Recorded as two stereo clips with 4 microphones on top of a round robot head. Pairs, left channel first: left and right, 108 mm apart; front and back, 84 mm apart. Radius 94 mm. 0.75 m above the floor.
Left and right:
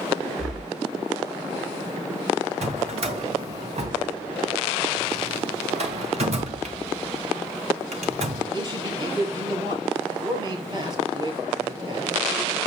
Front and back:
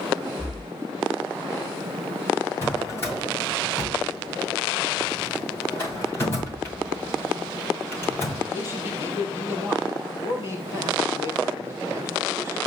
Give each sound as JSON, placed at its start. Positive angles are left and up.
{"t": 0.4, "sound": "breathing", "azimuth_deg": -95, "distance_m": 8.5}
{"t": 2.6, "sound": "a drawer", "azimuth_deg": -70, "distance_m": 2.5}
{"t": 8.5, "sound": "a man speaking", "azimuth_deg": -45, "distance_m": 5.5}